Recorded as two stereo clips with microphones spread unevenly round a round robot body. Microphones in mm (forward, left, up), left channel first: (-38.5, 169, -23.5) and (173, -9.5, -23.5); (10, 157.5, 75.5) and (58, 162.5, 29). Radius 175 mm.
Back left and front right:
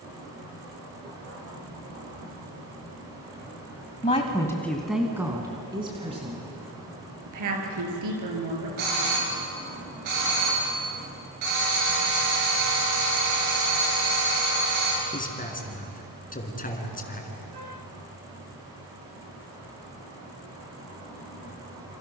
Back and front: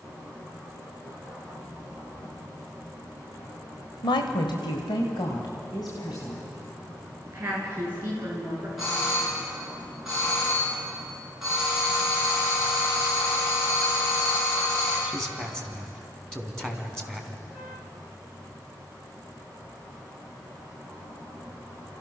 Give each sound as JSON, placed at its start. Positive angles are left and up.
{"t": 4.0, "sound": "a woman speaking", "azimuth_deg": -160, "distance_m": 1.6}
{"t": 7.3, "sound": "a woman speaking", "azimuth_deg": -35, "distance_m": 5.5}
{"t": 8.8, "sound": "a doorbell", "azimuth_deg": -65, "distance_m": 5.5}
{"t": 15.1, "sound": "a man speaking", "azimuth_deg": 80, "distance_m": 4.0}